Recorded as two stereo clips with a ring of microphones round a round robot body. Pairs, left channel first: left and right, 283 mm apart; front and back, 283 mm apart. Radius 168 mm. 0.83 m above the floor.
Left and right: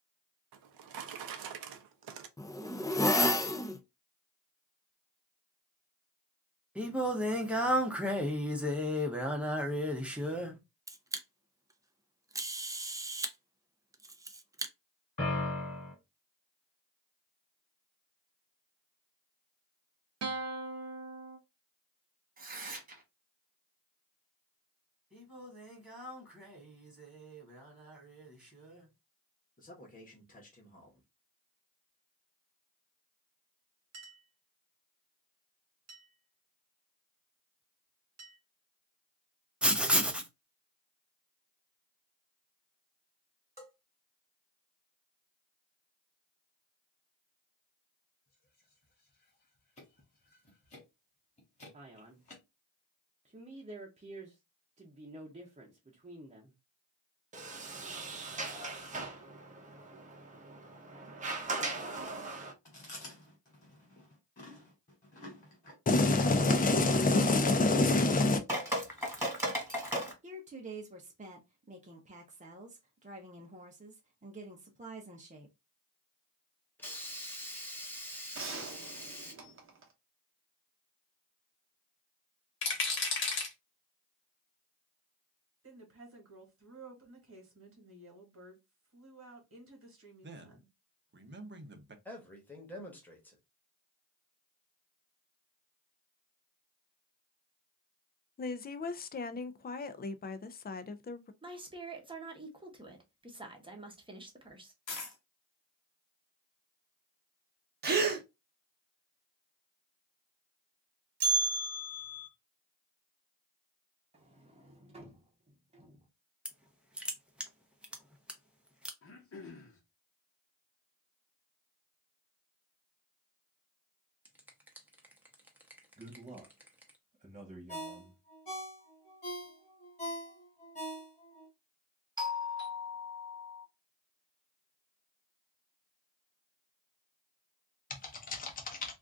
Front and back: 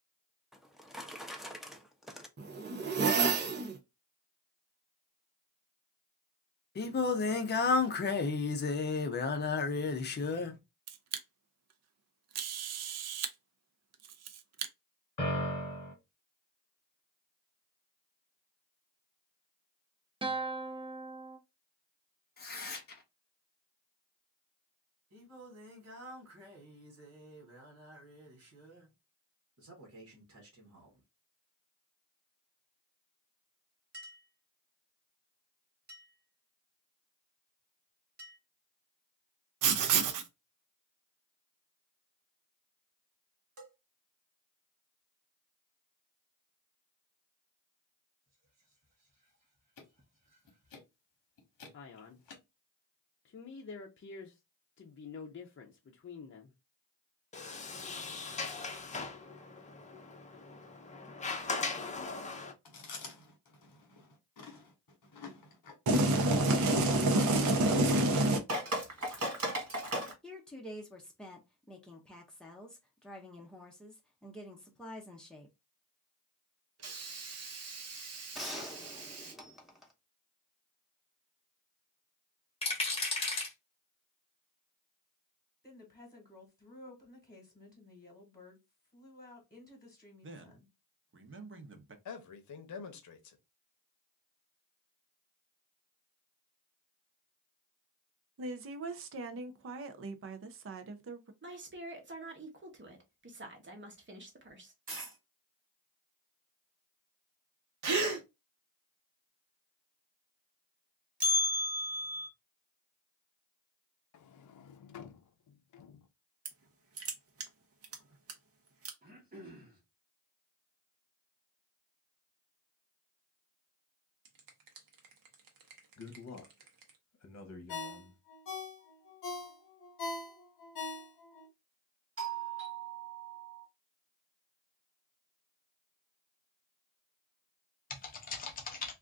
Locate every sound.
0.5 s a drawer: 90° right, 0.5 m
2.4 s a zipper: 165° left, 0.7 m
6.8 s singing: 10° right, 0.6 m
10.9 s a camera shutter: 165° right, 0.5 m
15.2 s a piano: 30° left, 1.3 m
20.2 s a guitar: 110° right, 0.8 m
22.4 s tearing paper: 40° right, 1.1 m
25.1 s singing: 175° right, 1.6 m
29.6 s a man speaking: 150° left, 1.1 m
33.9 s a clink: 125° right, 1.1 m
39.6 s writing: 175° right, 0.6 m
43.6 s a bell: 170° right, 1.3 m
48.3 s whispering: 130° left, 1.0 m
49.8 s ticking: 20° left, 1.0 m
51.7 s a man speaking: 30° right, 0.6 m
57.3 s a sliding door: 50° right, 0.7 m
62.6 s chewing: 25° left, 1.1 m
65.9 s boiling: 155° left, 0.6 m
68.5 s dripping: 170° right, 1.7 m
70.2 s a woman speaking: 85° right, 0.7 m
76.8 s a hiss: 170° left, 1.0 m
78.3 s a gunshot: 90° right, 1.0 m
82.6 s a rattle: 65° left, 1.2 m
85.6 s a woman speaking: 75° right, 1.4 m
90.2 s a man speaking: 135° right, 0.8 m
92.0 s a man speaking: 5° left, 0.8 m
98.4 s a woman speaking: 145° left, 0.5 m
101.4 s a woman speaking: 155° right, 1.1 m
104.9 s a dropped coin: 125° left, 1.4 m
107.8 s a gasp: 150° right, 0.8 m
111.2 s a bell: 95° right, 1.4 m
114.1 s a sliding door: 20° right, 0.5 m
116.5 s crushing: 175° right, 0.8 m
119.0 s throat clearing: 125° left, 1.1 m
124.2 s a finger snap: 175° right, 0.8 m
126.0 s a man speaking: 25° right, 0.9 m
127.7 s a ringtone: 25° left, 1.1 m
132.2 s a doorbell: 160° right, 1.9 m
137.9 s typing on a keyboard: 45° left, 0.7 m